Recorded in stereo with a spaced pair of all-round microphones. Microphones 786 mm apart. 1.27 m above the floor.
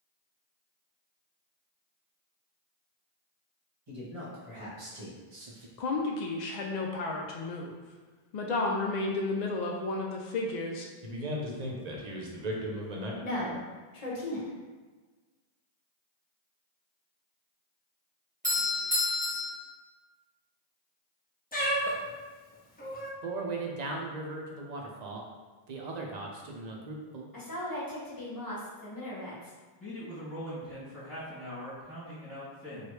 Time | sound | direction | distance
3.9 | a man speaking | 40° right (ahead or behind) | 1.7 m
5.8 | a woman speaking | 65° left (ahead or behind) | 0.5 m
11.0 | a man speaking | 60° right (ahead or behind) | 0.7 m
13.2 | a woman speaking | 55° left (ahead or behind) | 0.8 m
18.4 | a doorbell | 10° right (ahead or behind) | 1.1 m
21.5 | a cat meowing | 15° left (ahead or behind) | 0.6 m
23.2 | a man speaking | 60° right (ahead or behind) | 0.6 m
27.3 | a woman speaking | 25° left (ahead or behind) | 1.0 m
29.8 | a man speaking | 5° left (ahead or behind) | 1.9 m